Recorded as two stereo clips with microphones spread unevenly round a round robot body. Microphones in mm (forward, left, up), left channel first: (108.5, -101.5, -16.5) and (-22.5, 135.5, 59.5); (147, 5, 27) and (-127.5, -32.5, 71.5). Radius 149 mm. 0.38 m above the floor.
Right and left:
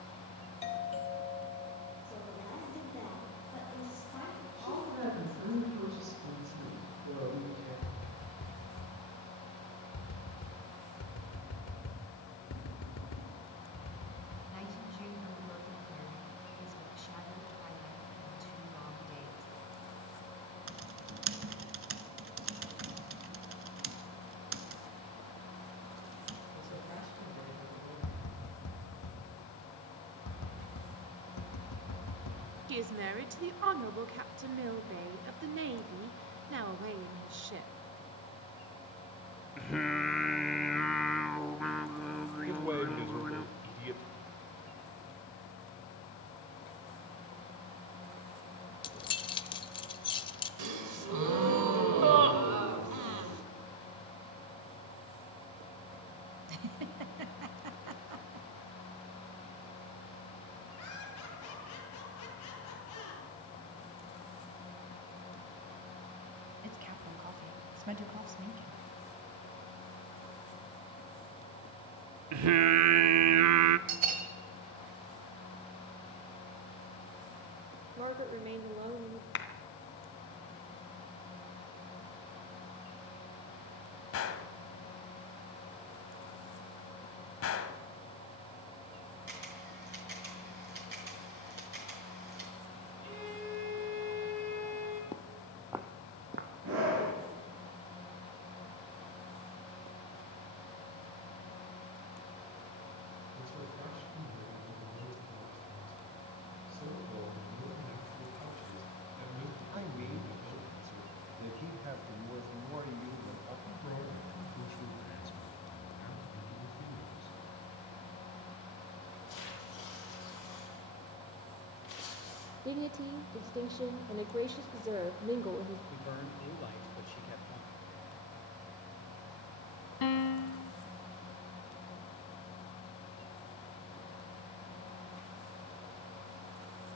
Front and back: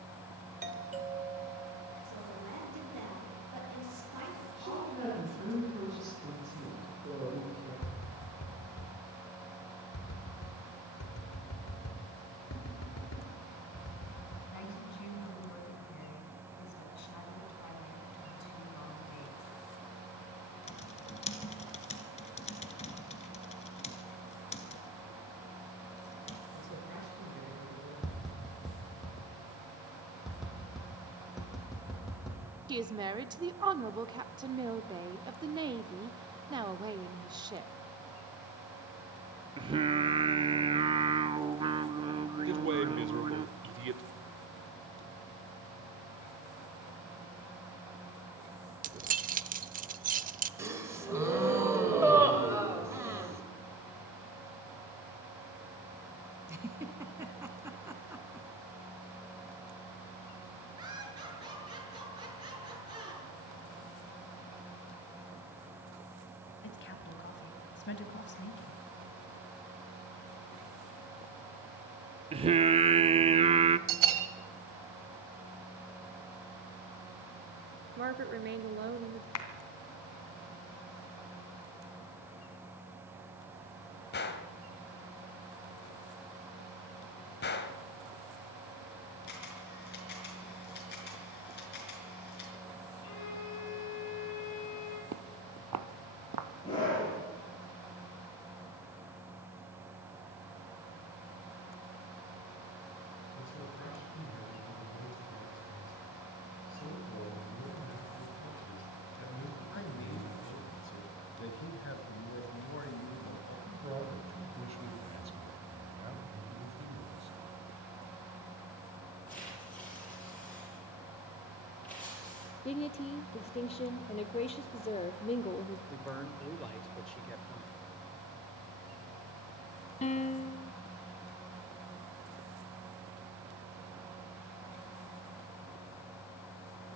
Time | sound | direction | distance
0.6 | a doorbell | 105° right | 2.5 m
2.0 | a woman speaking | 145° right | 9 m
4.5 | a woman speaking | 120° left | 7 m
7.8 | tapping | 30° right | 4 m
14.5 | a woman speaking | 25° left | 4.5 m
20.7 | typing on a keyboard | 80° left | 1.4 m
26.5 | a man speaking | 130° left | 8.5 m
28.0 | tapping | 85° right | 4 m
32.7 | a woman speaking | 115° left | 0.8 m
39.6 | singing | 100° right | 0.5 m
42.5 | a man speaking | 140° right | 1.1 m
48.8 | keys jangling | 110° right | 0.8 m
50.6 | a gasp | 105° left | 1.9 m
56.5 | a giggle | 105° left | 1.1 m
60.8 | laughter | 95° right | 9 m
66.6 | a woman speaking | 55° left | 2 m
72.3 | singing | 115° left | 0.5 m
73.9 | a bell | 170° right | 1.8 m
78.0 | a woman speaking | 165° right | 0.9 m
79.3 | a clap | 20° right | 2.5 m
84.1 | a gunshot | 40° right | 1.6 m
89.3 | a camera shutter | 60° left | 5 m
93.0 | a violin | 50° left | 5.5 m
95.1 | footsteps | 135° right | 0.8 m
96.6 | a scream | 80° left | 7 m
103.3 | a man speaking | 55° left | 8 m
109.7 | a man speaking | 50° left | 2.5 m
113.7 | a man speaking | 100° right | 3 m
119.3 | tearing paper | 75° right | 6.5 m
122.7 | a woman speaking | 30° left | 0.9 m
125.9 | a man speaking | 65° right | 1.8 m
130.0 | a piano | 60° right | 0.7 m